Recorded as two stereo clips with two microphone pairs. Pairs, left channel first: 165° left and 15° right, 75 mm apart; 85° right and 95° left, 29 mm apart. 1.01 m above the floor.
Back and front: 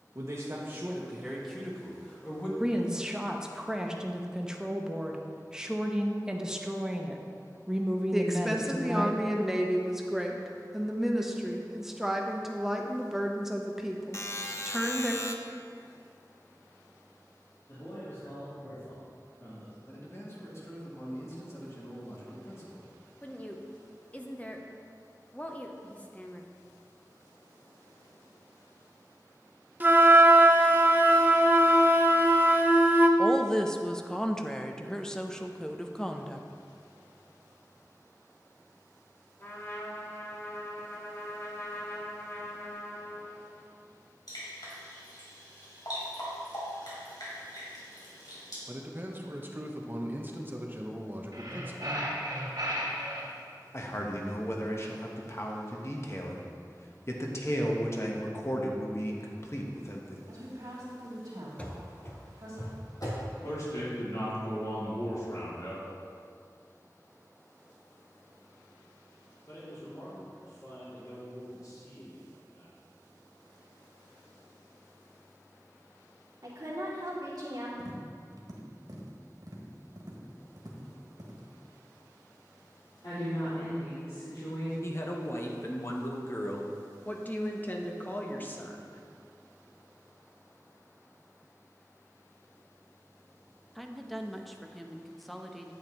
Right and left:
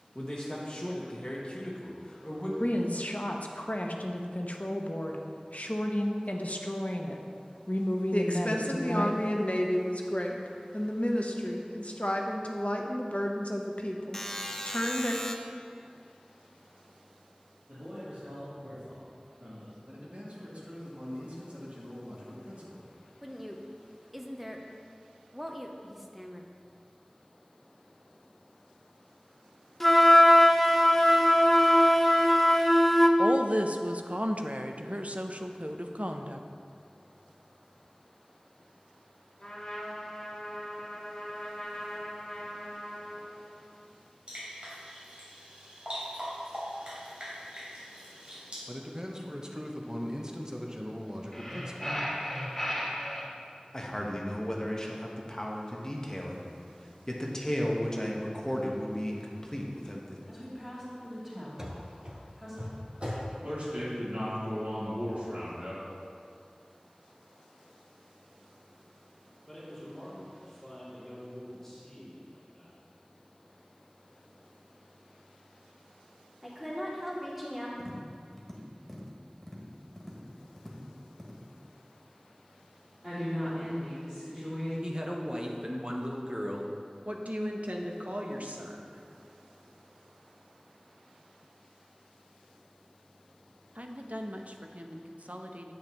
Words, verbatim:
Would they stop short at the hairy cuticle? Or would Rian's shots crashed into the control board, shorting and destroying it, removing the expense of the Army and Navy was great, and the ministry, in striving to lighten the burdens of the people, turned their... The boy was all wonderful. An advance for its truth upon the instance of a genealogical principle. Wouldn't you? Isn't there? Won't you? He stammered. All this was contrary to her social code of conduct. But it depends for its truth upon an instance of a general logical principle. I hardly know whether I shall have the power to detail it, yet the tale which I have recorded will be incomplete without the... As we pass through the town, Cousin... Lord Stick did not go on the wolf roundup. But it was remarkable to find the young woman's seed. I could not help reaching out. I do not envy the situation. He had a wife and one little girl. What do you intend to call your son? Time had done much for him in consolidating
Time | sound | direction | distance
0.1 | a man speaking | 35° right | 1.1 m
2.6 | a woman speaking | 100° right | 0.8 m
8.1 | a woman speaking | 100° right | 0.8 m
14.1 | a buzzer | 155° right | 0.5 m
17.7 | a man speaking | 120° left | 2.5 m
19.9 | a man speaking | 115° left | 2 m
23.2 | a woman speaking | 165° left | 0.7 m
29.8 | a flute | 10° right | 0.6 m
33.2 | a woman speaking | 85° left | 0.6 m
39.4 | a trumpet | 145° right | 1.4 m
44.3 | dripping | 140° left | 3 m
48.7 | a man speaking | 40° left | 0.9 m
51.3 | breathing | 15° right | 1.9 m
53.7 | a man speaking | 150° right | 1.1 m
60.3 | a woman speaking | 15° left | 3 m
61.6 | running footsteps | 120° left | 1.0 m
63.4 | a man speaking | 125° left | 3 m
69.5 | a man speaking | 160° right | 2.5 m
76.4 | a woman speaking | 15° left | 2.5 m
77.8 | tapping | 5° left | 1.5 m
83.0 | a woman speaking | 155° left | 3 m
84.8 | a man speaking | 135° left | 0.9 m
87.0 | a woman speaking | 100° left | 0.9 m
93.8 | a woman speaking | 75° left | 0.6 m